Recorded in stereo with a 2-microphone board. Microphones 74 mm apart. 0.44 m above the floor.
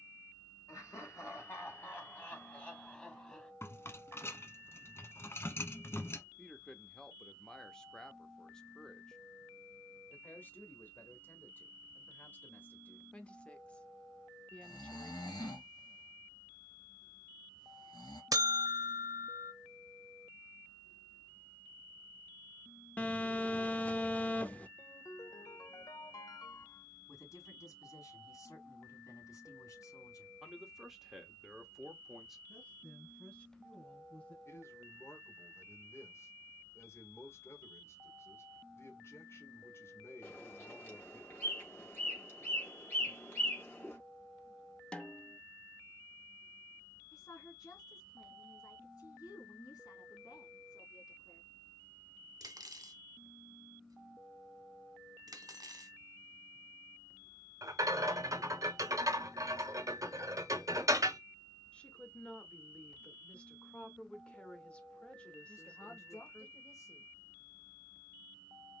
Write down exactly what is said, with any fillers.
Peter couldn't help but admire Scrapper for his courage. The parish duty was better attended to, and perhaps domestic duty. twenty-six. Vienna cherry. With a different disposition, he certainly would have been a distinguished soldier. Under the first head, there are four points. Just then, fresh fuel was the... It is remarkable that in this, as in most other instances, the objection which is made is one of I saw her just as plainly as I could see you when you sat up in bed, Sylvia declared. She could not believe that Mister Cropper would carry his prejudices. Mister Hobbs dropped into his seat.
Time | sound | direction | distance
0.7 | laughter | 45° left (ahead or behind) | 2.5 m
3.6 | a rattle | 35° left (ahead or behind) | 0.8 m
6.4 | a man speaking | 10° left (ahead or behind) | 0.7 m
10.1 | a man speaking | 25° left (ahead or behind) | 1.4 m
13.1 | a woman speaking | 15° left (ahead or behind) | 0.8 m
14.6 | snoring | 90° left | 2 m
18.3 | a buzzer | 55° right (ahead or behind) | 0.6 m
23.0 | a phone buzzing | 20° left (ahead or behind) | 0.7 m
24.8 | a ringtone | 55° left (ahead or behind) | 0.7 m
27.1 | a man speaking | 45° left (ahead or behind) | 4 m
30.4 | a man speaking | 5° right (ahead or behind) | 1.2 m
32.5 | a woman speaking | 15° left (ahead or behind) | 3 m
34.5 | a man speaking | 40° left (ahead or behind) | 1.6 m
40.2 | a bird | 30° left (ahead or behind) | 3 m
44.9 | a snare drum | 15° left (ahead or behind) | 0.7 m
47.1 | a woman speaking | 60° left (ahead or behind) | 3.5 m
52.4 | cutlery clinking | 60° right (ahead or behind) | 1.0 m
57.6 | a rattle | 50° right (ahead or behind) | 0.8 m
61.7 | a woman speaking | 15° left (ahead or behind) | 1.2 m
65.5 | a woman speaking | 50° left (ahead or behind) | 1.8 m